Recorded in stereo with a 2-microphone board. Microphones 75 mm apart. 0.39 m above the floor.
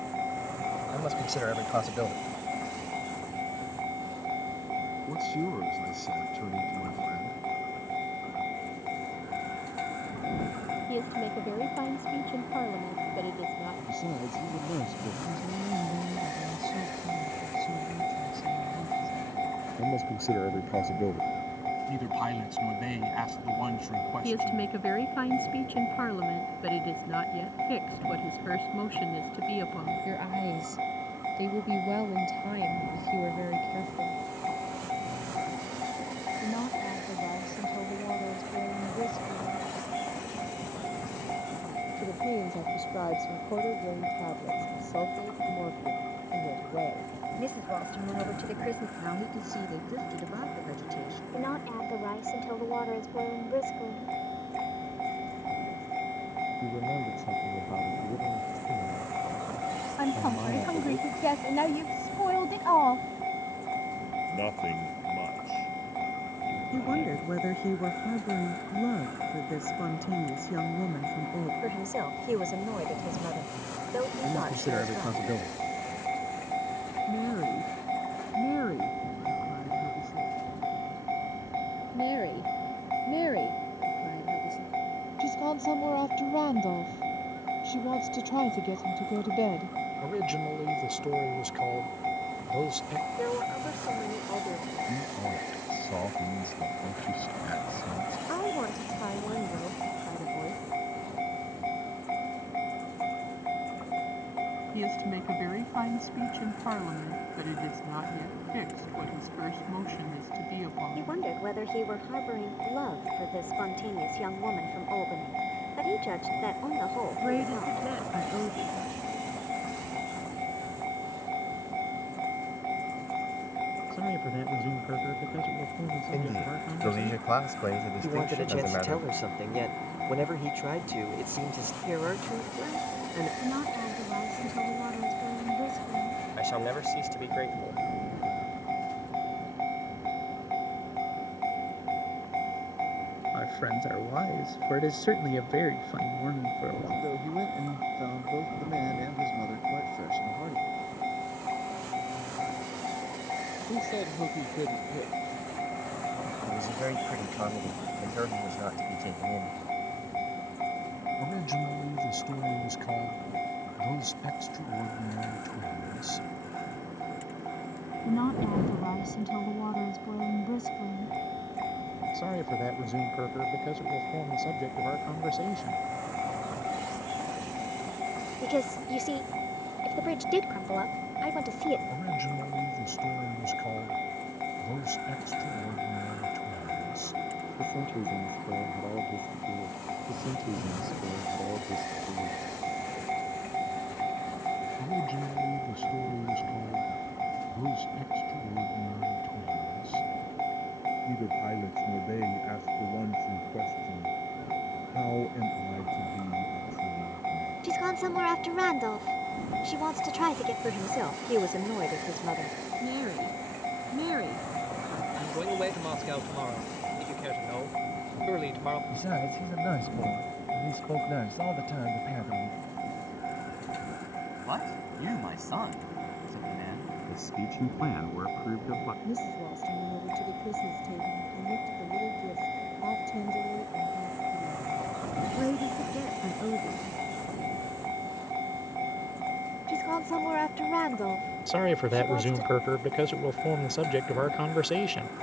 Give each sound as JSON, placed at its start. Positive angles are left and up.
{"t": 0.9, "sound": "a man speaking", "side_deg": -5}
{"t": 5.1, "sound": "a man speaking", "side_deg": 0}
{"t": 10.9, "sound": "a woman speaking", "side_deg": 30}
{"t": 13.9, "sound": "a man speaking", "side_deg": 60}
{"t": 15.2, "sound": "a woman speaking", "side_deg": -60}
{"t": 19.8, "sound": "a man speaking", "side_deg": 40}
{"t": 21.9, "sound": "a man speaking", "side_deg": -10}
{"t": 24.2, "sound": "a woman speaking", "side_deg": 25}
{"t": 30.1, "sound": "a woman speaking", "side_deg": -55}
{"t": 36.4, "sound": "a woman speaking", "side_deg": 75}
{"t": 42.0, "sound": "a woman speaking", "side_deg": 50}
{"t": 47.4, "sound": "a woman speaking", "side_deg": -20}
{"t": 49.0, "sound": "a woman speaking", "side_deg": -60}
{"t": 51.3, "sound": "a woman speaking", "side_deg": 40}
{"t": 56.6, "sound": "a man speaking", "side_deg": 40}
{"t": 60.0, "sound": "a woman speaking", "side_deg": 35}
{"t": 64.3, "sound": "a man speaking", "side_deg": 45}
{"t": 66.7, "sound": "a woman speaking", "side_deg": 35}
{"t": 71.6, "sound": "a woman speaking", "side_deg": -35}
{"t": 74.2, "sound": "a man speaking", "side_deg": -40}
{"t": 77.1, "sound": "a woman speaking", "side_deg": 60}
{"t": 81.9, "sound": "a woman speaking", "side_deg": 65}
{"t": 85.2, "sound": "a woman speaking", "side_deg": 60}
{"t": 90.0, "sound": "a man speaking", "side_deg": -10}
{"t": 93.2, "sound": "a woman speaking", "side_deg": 25}
{"t": 94.9, "sound": "a man speaking", "side_deg": 20}
{"t": 98.3, "sound": "a woman speaking", "side_deg": 55}
{"t": 104.7, "sound": "a woman speaking", "side_deg": -35}
{"t": 111.0, "sound": "a woman speaking", "side_deg": 25}
{"t": 117.2, "sound": "a woman speaking", "side_deg": -20}
{"t": 123.9, "sound": "a man speaking", "side_deg": 10}
{"t": 126.1, "sound": "a man speaking", "side_deg": 35}
{"t": 128.0, "sound": "a man speaking", "side_deg": -30}
{"t": 131.8, "sound": "a woman speaking", "side_deg": -25}
{"t": 133.4, "sound": "a woman speaking", "side_deg": -60}
{"t": 136.4, "sound": "a man speaking", "side_deg": 40}
{"t": 143.3, "sound": "a man speaking", "side_deg": 65}
{"t": 147.0, "sound": "a man speaking", "side_deg": -65}
{"t": 153.7, "sound": "a man speaking", "side_deg": 60}
{"t": 156.5, "sound": "a man speaking", "side_deg": -40}
{"t": 161.2, "sound": "a man speaking", "side_deg": 60}
{"t": 168.1, "sound": "a woman speaking", "side_deg": 65}
{"t": 172.1, "sound": "a man speaking", "side_deg": 5}
{"t": 178.4, "sound": "a woman speaking", "side_deg": 0}
{"t": 181.9, "sound": "a man speaking", "side_deg": 40}
{"t": 187.6, "sound": "a man speaking", "side_deg": 25}
{"t": 190.1, "sound": "a man speaking", "side_deg": -80}
{"t": 194.8, "sound": "a man speaking", "side_deg": 15}
{"t": 201.1, "sound": "a man speaking", "side_deg": 40}
{"t": 207.6, "sound": "a woman speaking", "side_deg": -10}
{"t": 210.6, "sound": "a woman speaking", "side_deg": -20}
{"t": 212.8, "sound": "a woman speaking", "side_deg": -75}
{"t": 215.2, "sound": "a man speaking", "side_deg": -15}
{"t": 218.9, "sound": "a man speaking", "side_deg": 20}
{"t": 224.5, "sound": "a man speaking", "side_deg": -40}
{"t": 227.1, "sound": "a man speaking", "side_deg": 45}
{"t": 229.0, "sound": "a woman speaking", "side_deg": 50}
{"t": 235.3, "sound": "a woman speaking", "side_deg": 0}
{"t": 239.7, "sound": "a woman speaking", "side_deg": 30}
{"t": 241.5, "sound": "a man speaking", "side_deg": -5}